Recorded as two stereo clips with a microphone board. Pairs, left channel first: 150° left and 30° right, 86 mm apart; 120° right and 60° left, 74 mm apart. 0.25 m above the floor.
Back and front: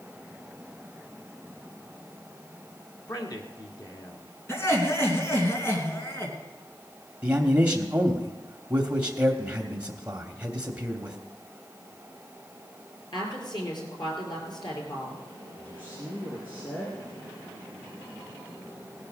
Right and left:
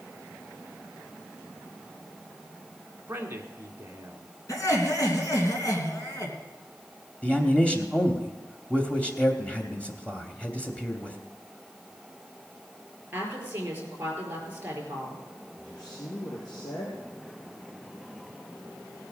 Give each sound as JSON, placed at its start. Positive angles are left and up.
{"t": 3.1, "sound": "a man speaking", "azimuth_deg": 115, "distance_m": 2.0}
{"t": 4.5, "sound": "laughter", "azimuth_deg": -155, "distance_m": 3.0}
{"t": 7.2, "sound": "a man speaking", "azimuth_deg": -75, "distance_m": 1.1}
{"t": 13.1, "sound": "a woman speaking", "azimuth_deg": 125, "distance_m": 4.5}
{"t": 15.6, "sound": "a man speaking", "azimuth_deg": -140, "distance_m": 3.5}